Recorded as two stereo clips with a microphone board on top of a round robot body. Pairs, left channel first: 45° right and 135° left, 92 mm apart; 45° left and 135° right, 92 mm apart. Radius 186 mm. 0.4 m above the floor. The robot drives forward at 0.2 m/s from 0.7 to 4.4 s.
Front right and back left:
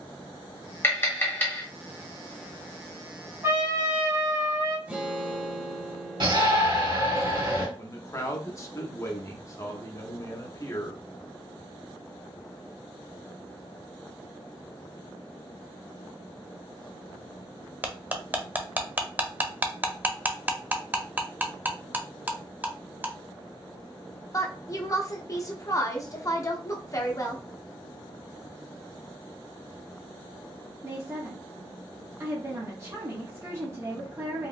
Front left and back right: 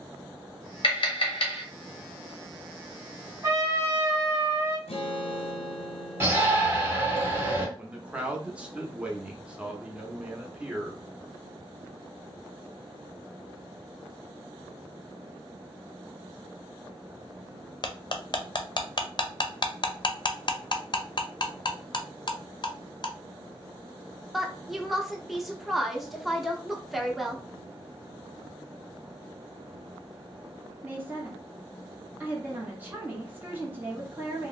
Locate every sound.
0.8 s tapping: 20° left, 1.1 m; by 1.6 s 25° left, 1.0 m
3.4 s a trumpet: straight behind, 1.7 m
4.9 s a guitar: 60° left, 0.5 m
6.2 s a shout: 160° left, 2.0 m
7.8 s a man speaking: 65° right, 1.0 m
17.8 s cutlery clinking: 65° left, 0.6 m
24.3 s a woman speaking: 45° right, 0.8 m
30.8 s a woman speaking: 170° left, 1.0 m